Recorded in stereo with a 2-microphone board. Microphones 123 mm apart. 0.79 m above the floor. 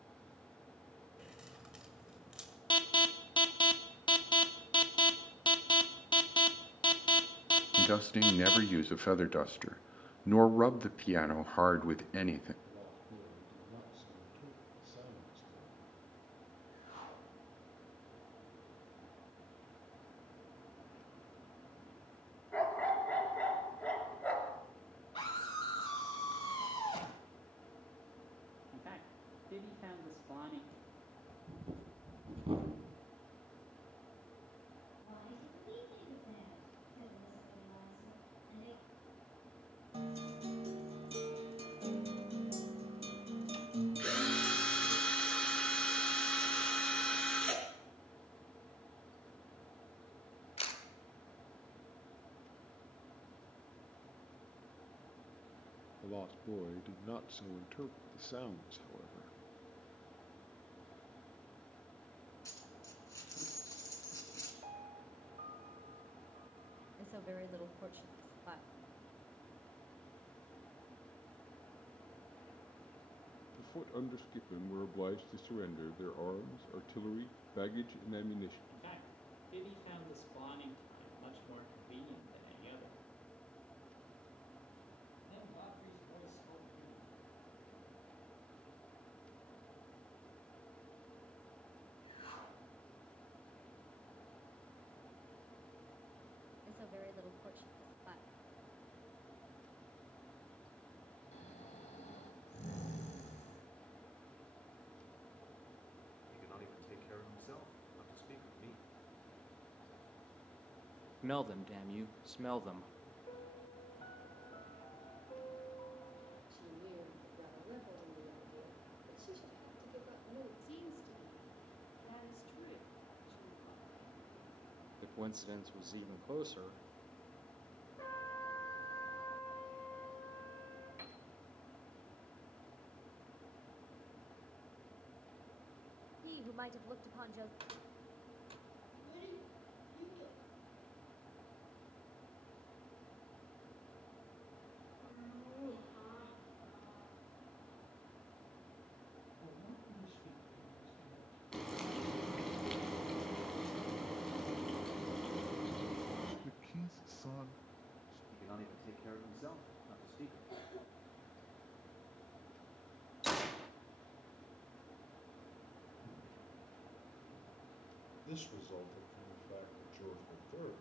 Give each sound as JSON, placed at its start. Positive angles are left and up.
{"t": 1.2, "sound": "keys jangling", "side_deg": -5, "distance_m": 2.5}
{"t": 2.7, "sound": "an alarm", "side_deg": 40, "distance_m": 1.2}
{"t": 7.8, "sound": "a man speaking", "side_deg": 10, "distance_m": 0.8}
{"t": 12.7, "sound": "a man speaking", "side_deg": -65, "distance_m": 4.5}
{"t": 16.7, "sound": "a whoosh", "side_deg": 75, "distance_m": 9.5}
{"t": 22.5, "sound": "a dog barking", "side_deg": 10, "distance_m": 3.5}
{"t": 25.1, "sound": "a scream", "side_deg": 50, "distance_m": 5.0}
{"t": 28.7, "sound": "a man speaking", "side_deg": -20, "distance_m": 1.5}
{"t": 30.7, "sound": "breathing", "side_deg": -50, "distance_m": 3.5}
{"t": 35.0, "sound": "a woman speaking", "side_deg": 50, "distance_m": 9.5}
{"t": 39.9, "sound": "a guitar", "side_deg": -50, "distance_m": 1.0}
{"t": 44.0, "sound": "a drill", "side_deg": 10, "distance_m": 6.0}
{"t": 50.6, "sound": "a camera shutter", "side_deg": 55, "distance_m": 2.0}
{"t": 56.0, "sound": "a man speaking", "side_deg": 10, "distance_m": 0.6}
{"t": 62.5, "sound": "a dropped coin", "side_deg": 25, "distance_m": 3.0}
{"t": 64.6, "sound": "a piano", "side_deg": -70, "distance_m": 1.4}
{"t": 67.0, "sound": "a woman speaking", "side_deg": -15, "distance_m": 1.4}
{"t": 73.6, "sound": "a man speaking", "side_deg": 35, "distance_m": 0.5}
{"t": 78.7, "sound": "a man speaking", "side_deg": 60, "distance_m": 3.5}
{"t": 85.3, "sound": "a man speaking", "side_deg": 75, "distance_m": 5.5}
{"t": 92.0, "sound": "a whoosh", "side_deg": 50, "distance_m": 6.5}
{"t": 96.7, "sound": "a woman speaking", "side_deg": -15, "distance_m": 1.0}
{"t": 101.3, "sound": "snoring", "side_deg": 75, "distance_m": 2.5}
{"t": 106.3, "sound": "a man speaking", "side_deg": 15, "distance_m": 2.5}
{"t": 111.2, "sound": "a man speaking", "side_deg": -5, "distance_m": 0.7}
{"t": 113.3, "sound": "a piano", "side_deg": 50, "distance_m": 2.5}
{"t": 116.5, "sound": "a woman speaking", "side_deg": -45, "distance_m": 3.0}
{"t": 120.6, "sound": "a woman speaking", "side_deg": 55, "distance_m": 2.5}
{"t": 125.0, "sound": "a man speaking", "side_deg": -35, "distance_m": 0.8}
{"t": 128.0, "sound": "a trumpet", "side_deg": 30, "distance_m": 3.0}
{"t": 131.0, "sound": "a piano", "side_deg": -25, "distance_m": 2.5}
{"t": 136.2, "sound": "a woman speaking", "side_deg": -20, "distance_m": 0.7}
{"t": 137.6, "sound": "a cupboard door", "side_deg": -50, "distance_m": 1.0}
{"t": 138.9, "sound": "a child speaking", "side_deg": 60, "distance_m": 7.0}
{"t": 145.0, "sound": "laughter", "side_deg": 15, "distance_m": 3.0}
{"t": 149.4, "sound": "a man speaking", "side_deg": 80, "distance_m": 9.0}
{"t": 151.5, "sound": "frying", "side_deg": 5, "distance_m": 3.5}
{"t": 156.4, "sound": "a man speaking", "side_deg": 0, "distance_m": 0.5}
{"t": 158.3, "sound": "a man speaking", "side_deg": 15, "distance_m": 1.7}
{"t": 160.5, "sound": "a cough", "side_deg": 40, "distance_m": 2.5}
{"t": 163.2, "sound": "a gunshot", "side_deg": 0, "distance_m": 1.7}
{"t": 166.0, "sound": "breathing", "side_deg": 45, "distance_m": 6.5}
{"t": 168.2, "sound": "a man speaking", "side_deg": 80, "distance_m": 2.5}